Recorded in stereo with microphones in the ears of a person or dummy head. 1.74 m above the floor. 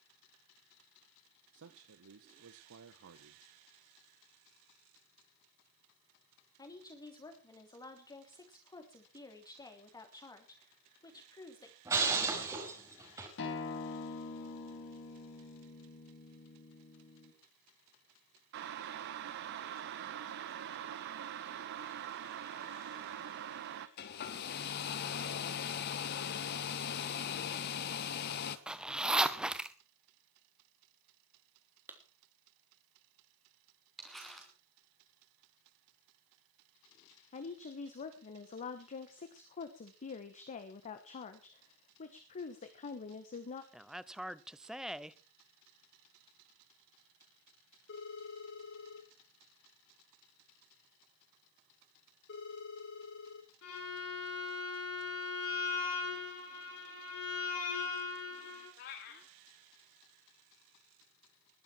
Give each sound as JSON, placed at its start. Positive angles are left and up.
{"t": 1.5, "sound": "a man speaking", "side_deg": -70, "distance_m": 1.3}
{"t": 6.6, "sound": "a woman speaking", "side_deg": 20, "distance_m": 3.5}
{"t": 11.8, "sound": "breaking glass", "side_deg": -15, "distance_m": 5.0}
{"t": 13.4, "sound": "a guitar", "side_deg": 65, "distance_m": 4.0}
{"t": 18.5, "sound": "boiling", "side_deg": -60, "distance_m": 1.4}
{"t": 24.0, "sound": "a hair dryer", "side_deg": 60, "distance_m": 1.5}
{"t": 28.7, "sound": "a zipper", "side_deg": -5, "distance_m": 0.8}
{"t": 31.9, "sound": "a clap", "side_deg": -10, "distance_m": 3.0}
{"t": 34.0, "sound": "crumpling", "side_deg": 0, "distance_m": 4.0}
{"t": 37.3, "sound": "a woman speaking", "side_deg": 35, "distance_m": 1.4}
{"t": 43.7, "sound": "a woman speaking", "side_deg": 0, "distance_m": 0.8}
{"t": 47.9, "sound": "a phone ringing", "side_deg": 70, "distance_m": 5.0}
{"t": 53.6, "sound": "a violin", "side_deg": 80, "distance_m": 7.5}
{"t": 58.8, "sound": "a cat meowing", "side_deg": 45, "distance_m": 1.7}